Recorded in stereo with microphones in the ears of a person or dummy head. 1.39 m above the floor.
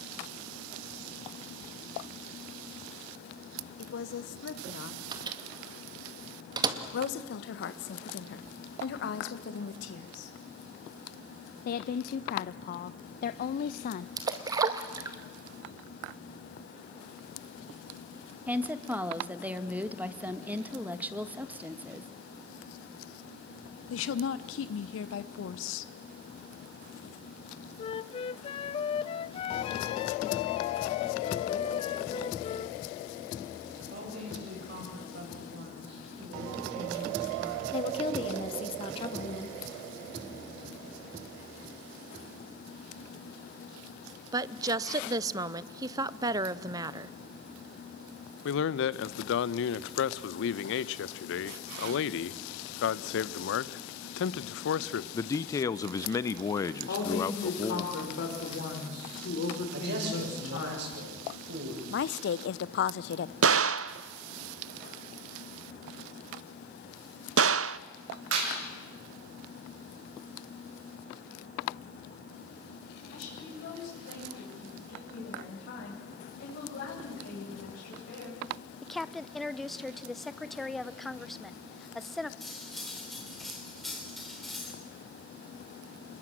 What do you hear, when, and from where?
3.8 s a woman speaking: 80° left, 1.8 m
5.1 s a microwave: 25° right (ahead or behind), 1.7 m
6.9 s a woman speaking: 65° left (ahead or behind), 1.6 m
11.7 s a woman speaking: 55° left (ahead or behind), 0.7 m
14.2 s a splash: 20° right (ahead or behind), 0.8 m
18.5 s a woman speaking: 10° right (ahead or behind), 1.4 m
23.9 s a woman speaking: 85° left, 0.8 m
27.8 s a flute: 35° left (ahead or behind), 0.9 m
33.9 s a woman speaking: 60° right (ahead or behind), 9 m
37.7 s a woman speaking: 35° left (ahead or behind), 2 m
44.3 s a woman speaking: 20° right (ahead or behind), 0.6 m
48.5 s a man speaking: 75° left (ahead or behind), 0.9 m
55.1 s a man speaking: 20° left (ahead or behind), 0.6 m
56.9 s a woman speaking: 75° left (ahead or behind), 4.5 m
59.7 s a man speaking: 65° right (ahead or behind), 8 m
61.9 s a woman speaking: 65° left (ahead or behind), 0.9 m
63.4 s a gunshot: 75° right (ahead or behind), 0.7 m
68.3 s a clap: 85° right, 7.5 m
73.1 s a woman speaking: 55° left (ahead or behind), 8.5 m
78.8 s a woman speaking: centre (ahead or behind), 0.8 m
82.4 s cutlery clinking: centre (ahead or behind), 3.5 m